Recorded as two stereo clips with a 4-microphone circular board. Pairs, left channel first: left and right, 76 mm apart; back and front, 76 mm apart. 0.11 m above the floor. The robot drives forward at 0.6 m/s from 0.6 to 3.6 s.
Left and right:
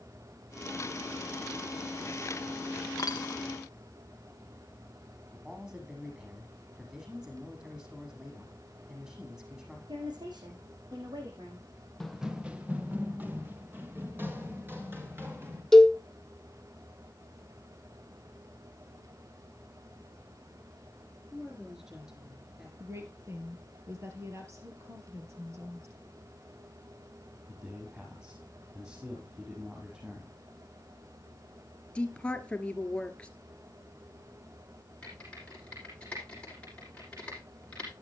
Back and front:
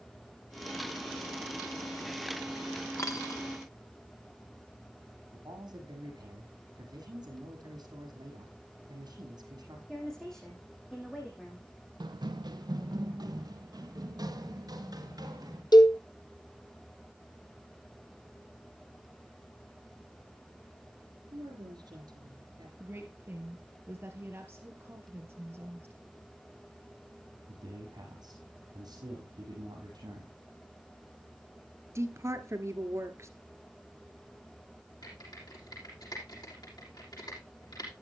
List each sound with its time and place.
3.0 s a dropped coin: 130° left, 1.2 m; by 3.4 s 140° left, 1.3 m
5.3 s a man speaking: 15° right, 5 m
9.9 s a woman speaking: 95° right, 5 m
12.0 s running footsteps: 5° left, 0.5 m; by 15.6 s 30° right, 4 m
15.7 s a cowbell: 170° left, 1.0 m
21.3 s a woman speaking: 10° right, 5 m
22.8 s a woman speaking: 50° right, 1.9 m
27.5 s a man speaking: 15° right, 4.5 m
31.9 s a woman speaking: 20° left, 1.5 m
35.0 s typing on a keyboard: 165° left, 5.5 m